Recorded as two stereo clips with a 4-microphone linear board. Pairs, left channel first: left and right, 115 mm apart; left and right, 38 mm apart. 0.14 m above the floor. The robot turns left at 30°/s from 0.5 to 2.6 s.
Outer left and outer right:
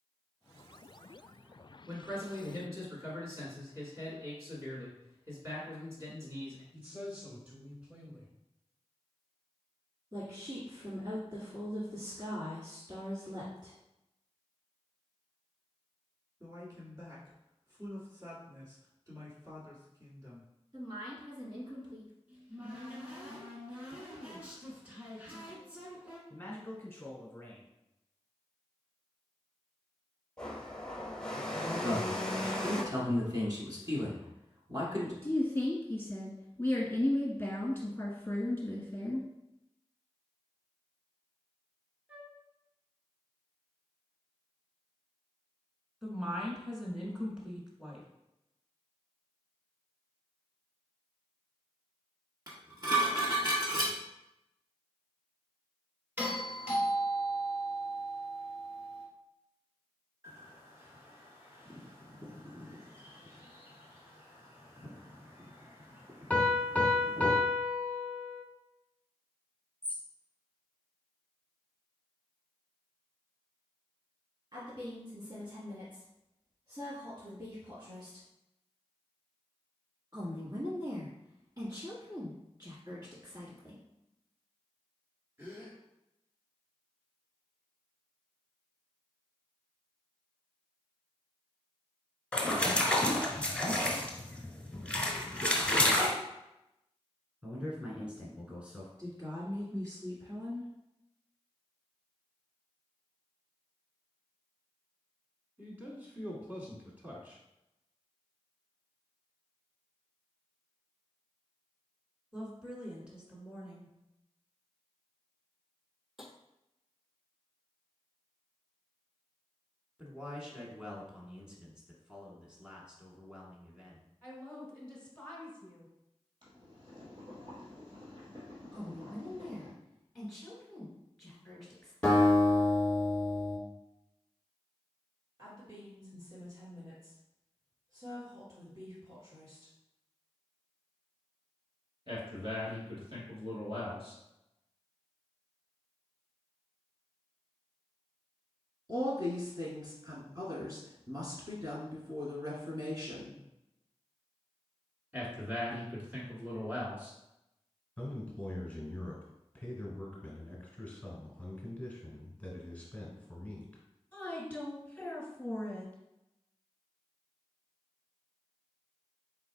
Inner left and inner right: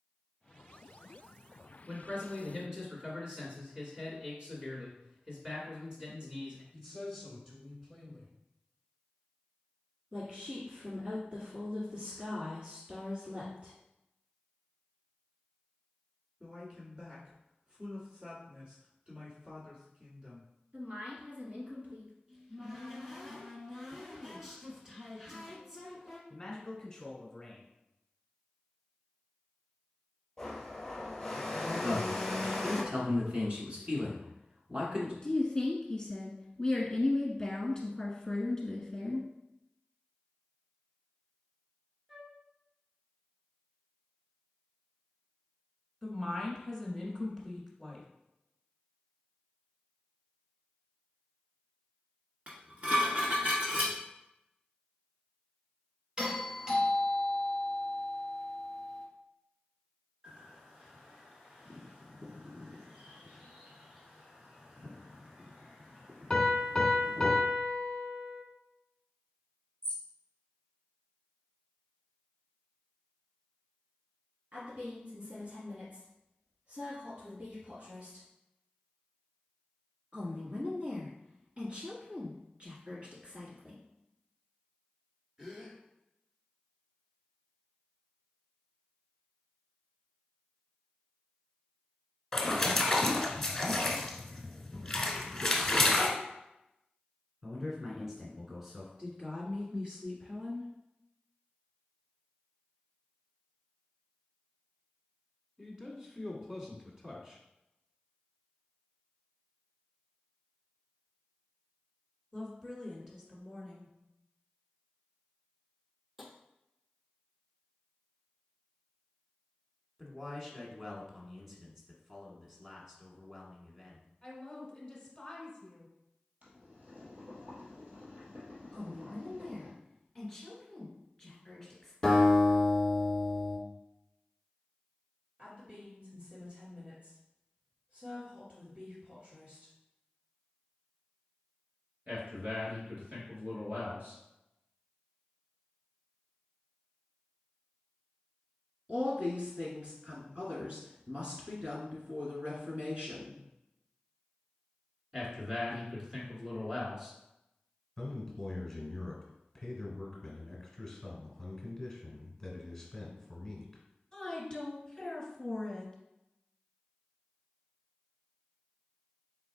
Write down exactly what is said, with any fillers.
When presently the hypnotist recovered his senses, his head ached severely. His back was against Denton's knees. He says so to me plainly. Like sheep from out the fold of the sky, stars leapt. So I came back, full of sadness, to my father's kingdom. The mind has an incomplete. The magical control of rain. Tell him the pain she was feeling. Why couldn't... Do you think, he said, we are in any way bound to inquire further into the affair? The mind has an incomplete life. Add the beans and simmer ten minutes. Serve hot with beef pot roast. Only women there. And children, Jack urged excitedly. I wonder if my instinct will go so. Did God make me sleep, Helen? He does feel pleasant to touch. Love brilliant as the morning. But why should I dwell upon the incidents that followed this last overwhelming event? I loathe and despise you. Only women there. And children, Jack urged excitedly. Add the beans and simmer ten minutes. Serve hot with beef pot roast. After that, he could think of little else. All these things and others must be done before the Reformation. After that, he could think of little else. Some employers in Europe pay their workmen an extra sum on condition that it is spent for meat. I don't care for it.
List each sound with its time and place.
1.9 s a man speaking: 25° right (ahead or behind), 1.8 m
6.7 s a man speaking: 10° right (ahead or behind), 2.0 m
10.1 s a woman speaking: 40° right (ahead or behind), 1.7 m
16.4 s a man speaking: 30° right (ahead or behind), 2 m
20.7 s a woman speaking: 45° right (ahead or behind), 1.9 m
22.3 s a cupboard door: 15° right (ahead or behind), 1.3 m
26.3 s a man speaking: 20° left (ahead or behind), 1.2 m
30.4 s a blender: 10° left (ahead or behind), 1.0 m
31.8 s a man speaking: 35° right (ahead or behind), 1.2 m
35.2 s a woman speaking: 20° left (ahead or behind), 1.3 m
42.1 s a flute: 15° right (ahead or behind), 1.0 m
46.0 s a woman speaking: 5° right (ahead or behind), 1.2 m
52.5 s dishes clattering: 40° right (ahead or behind), 1.3 m
56.2 s a doorbell: 20° right (ahead or behind), 1.8 m
60.2 s a bird: 30° right (ahead or behind), 1.6 m
66.3 s a piano: 15° left (ahead or behind), 0.6 m
69.8 s a bird: 15° left (ahead or behind), 1.0 m
74.5 s a woman speaking: 45° right (ahead or behind), 2 m
80.1 s a woman speaking: 40° right (ahead or behind), 1.6 m
85.4 s a gasp: 25° right (ahead or behind), 1.3 m
92.3 s a splash: 10° left (ahead or behind), 0.9 m
97.4 s a man speaking: 10° right (ahead or behind), 1.5 m
99.0 s a woman speaking: 35° right (ahead or behind), 1.8 m
105.6 s a man speaking: 15° right (ahead or behind), 1.0 m
112.3 s a woman speaking: 10° right (ahead or behind), 1.5 m
116.2 s tapping: 5° right (ahead or behind), 0.9 m
120.0 s a man speaking: 10° right (ahead or behind), 1.0 m
124.2 s a woman speaking: 10° left (ahead or behind), 1.1 m
126.4 s boiling: 50° right (ahead or behind), 2.0 m
128.7 s a woman speaking: 5° left (ahead or behind), 1.7 m
132.0 s a guitar: 10° left (ahead or behind), 1.5 m
135.4 s a woman speaking: 40° right (ahead or behind), 2 m
142.1 s a man speaking: 55° right (ahead or behind), 2.0 m
148.9 s a woman speaking: 40° right (ahead or behind), 2.0 m
155.1 s a man speaking: 15° right (ahead or behind), 1.5 m
158.0 s a man speaking: 15° left (ahead or behind), 1.2 m
164.1 s a woman speaking: 15° left (ahead or behind), 1.9 m